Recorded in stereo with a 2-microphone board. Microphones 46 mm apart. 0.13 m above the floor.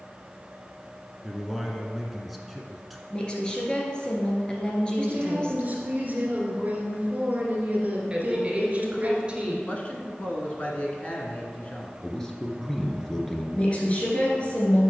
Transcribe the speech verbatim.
We relied on Lincoln's kit. Mixed with sugar, cinnamon, and lemon juice to taste. And squeeze in a grain before, and then you have the... At the age of fifteen, question proposed by the Academy to John. A wisp of cream floating. Mixed with sugar, cinnamon,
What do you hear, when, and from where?
1.2 s a man speaking: centre (ahead or behind), 1.2 m
3.1 s a woman speaking: 20° left (ahead or behind), 2 m
5.0 s a woman speaking: 35° right (ahead or behind), 2 m
8.1 s a woman speaking: 25° right (ahead or behind), 2 m
9.7 s a man speaking: 30° left (ahead or behind), 1.5 m
12.0 s a man speaking: 10° left (ahead or behind), 1.5 m
13.5 s a woman speaking: 30° left (ahead or behind), 2.5 m